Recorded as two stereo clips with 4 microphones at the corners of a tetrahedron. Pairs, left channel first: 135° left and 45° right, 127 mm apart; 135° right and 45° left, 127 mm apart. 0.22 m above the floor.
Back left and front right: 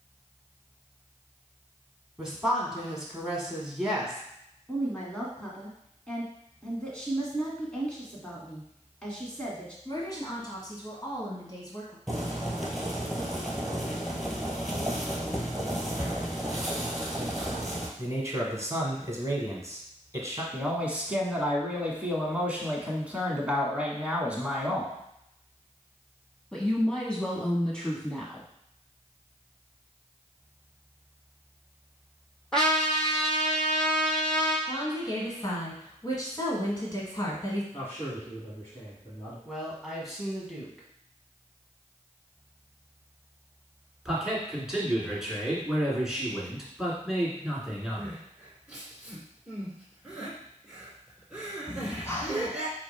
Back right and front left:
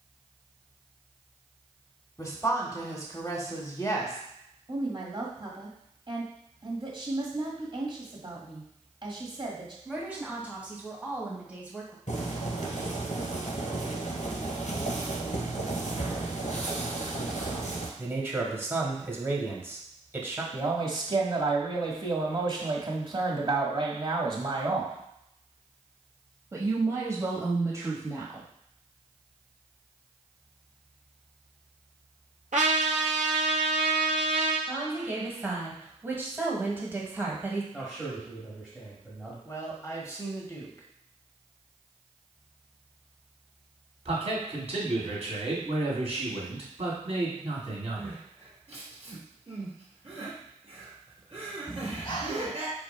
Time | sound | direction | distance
2.2 | a woman speaking | 125° right | 1.0 m
4.7 | a woman speaking | 55° left | 1.5 m
9.8 | a woman speaking | 115° left | 1.6 m
12.1 | boiling | 135° right | 1.3 m
18.0 | a man speaking | 10° right | 1.1 m
20.5 | a man speaking | 30° left | 1.2 m
26.5 | a woman speaking | 60° left | 1.2 m
32.5 | a trumpet | 50° left | 1.5 m
34.7 | a woman speaking | 110° left | 1.4 m
37.7 | a man speaking | 145° left | 1.6 m
39.5 | a man speaking | 125° right | 1.2 m
44.0 | a man speaking | 40° left | 1.9 m
48.0 | crying | 40° left | 2 m
51.7 | breathing | 165° right | 0.7 m